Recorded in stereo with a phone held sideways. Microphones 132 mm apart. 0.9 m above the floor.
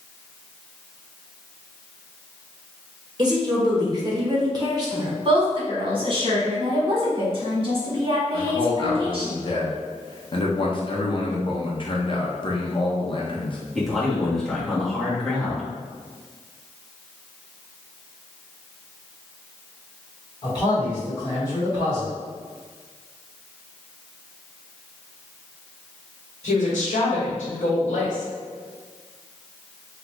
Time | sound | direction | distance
3.2 | a woman speaking | 30° right (ahead or behind) | 0.8 m
5.2 | a woman speaking | 40° right (ahead or behind) | 1.0 m
8.3 | a man speaking | 40° left (ahead or behind) | 0.7 m
13.8 | a man speaking | centre (ahead or behind) | 1.4 m
20.4 | a man speaking | 25° left (ahead or behind) | 1.4 m
26.4 | a woman speaking | 60° left (ahead or behind) | 1.5 m